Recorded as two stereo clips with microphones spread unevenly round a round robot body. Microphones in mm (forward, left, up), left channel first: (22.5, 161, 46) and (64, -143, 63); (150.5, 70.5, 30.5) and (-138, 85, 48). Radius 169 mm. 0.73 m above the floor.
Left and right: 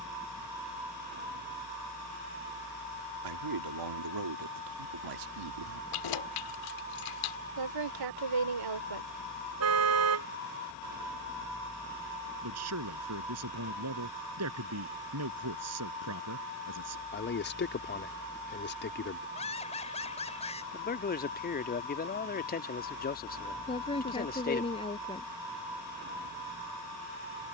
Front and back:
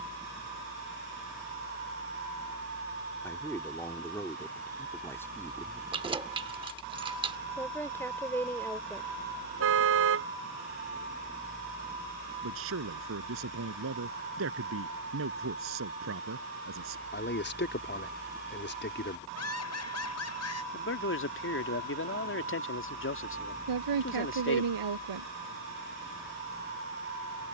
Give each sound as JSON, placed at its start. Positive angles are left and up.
{"t": 3.2, "sound": "a man speaking", "azimuth_deg": -85}
{"t": 5.9, "sound": "keys jangling", "azimuth_deg": 105}
{"t": 7.6, "sound": "a woman speaking", "azimuth_deg": -85}
{"t": 9.6, "sound": "a car horn", "azimuth_deg": -130}
{"t": 12.4, "sound": "a man speaking", "azimuth_deg": -130}
{"t": 17.1, "sound": "a man speaking", "azimuth_deg": 45}
{"t": 19.4, "sound": "laughter", "azimuth_deg": 30}
{"t": 20.7, "sound": "a man speaking", "azimuth_deg": 40}
{"t": 23.7, "sound": "a woman speaking", "azimuth_deg": 175}